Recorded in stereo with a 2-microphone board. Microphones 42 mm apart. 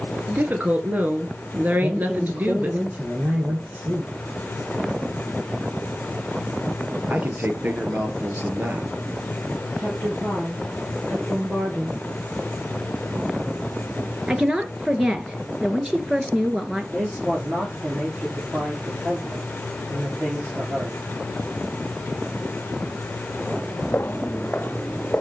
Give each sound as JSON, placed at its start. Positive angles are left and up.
{"t": 0.3, "sound": "a woman speaking", "side_deg": -45, "distance_m": 1.6}
{"t": 1.8, "sound": "a man speaking", "side_deg": -35, "distance_m": 2.5}
{"t": 7.1, "sound": "a man speaking", "side_deg": -50, "distance_m": 2.0}
{"t": 9.8, "sound": "a woman speaking", "side_deg": -40, "distance_m": 2.5}
{"t": 14.3, "sound": "a woman speaking", "side_deg": -15, "distance_m": 1.7}
{"t": 16.9, "sound": "a man speaking", "side_deg": -45, "distance_m": 4.5}
{"t": 23.8, "sound": "footsteps", "side_deg": 60, "distance_m": 0.6}